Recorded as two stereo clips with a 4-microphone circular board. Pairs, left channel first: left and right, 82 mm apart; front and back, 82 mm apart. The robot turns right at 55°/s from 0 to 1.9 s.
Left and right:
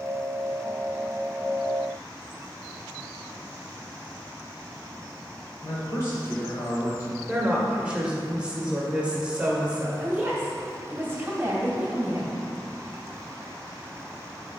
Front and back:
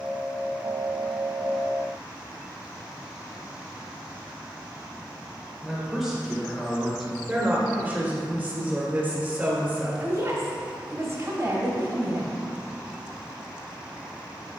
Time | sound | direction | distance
5.6 | a man speaking | 100° left | 1.1 m
7.3 | a woman speaking | 145° right | 1.5 m
10.0 | a woman speaking | 150° right | 1.9 m